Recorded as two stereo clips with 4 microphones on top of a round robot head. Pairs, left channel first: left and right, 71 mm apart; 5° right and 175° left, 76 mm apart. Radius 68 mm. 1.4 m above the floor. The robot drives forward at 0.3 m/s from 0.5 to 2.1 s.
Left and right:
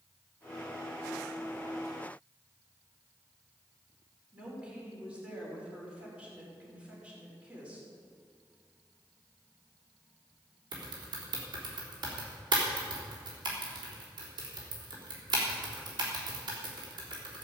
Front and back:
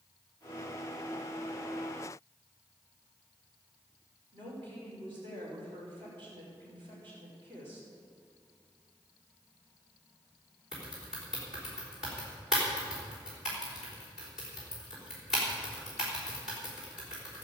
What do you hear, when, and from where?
4.3 s a woman speaking: 160° right, 5 m
10.7 s typing on a keyboard: 105° right, 3.5 m